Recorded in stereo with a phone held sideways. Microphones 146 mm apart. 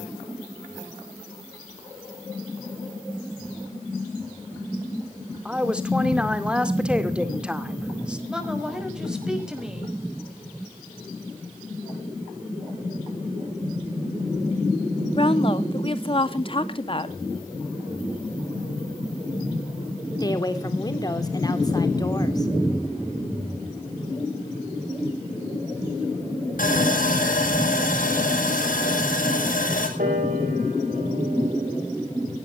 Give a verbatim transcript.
I was twenty-nine last potato digging time. Mama, why don't you speak to me? Brownlow, that we have so often talked about. Stay away from windows and outside doors.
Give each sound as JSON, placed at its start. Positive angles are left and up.
{"t": 5.5, "sound": "a woman speaking", "side_deg": -5, "distance_m": 2.0}
{"t": 8.3, "sound": "a woman speaking", "side_deg": -5, "distance_m": 6.0}
{"t": 15.2, "sound": "a woman speaking", "side_deg": 35, "distance_m": 1.5}
{"t": 20.2, "sound": "a woman speaking", "side_deg": 25, "distance_m": 2.5}
{"t": 26.6, "sound": "sawing", "side_deg": 65, "distance_m": 7.0}
{"t": 30.0, "sound": "a piano", "side_deg": -75, "distance_m": 8.5}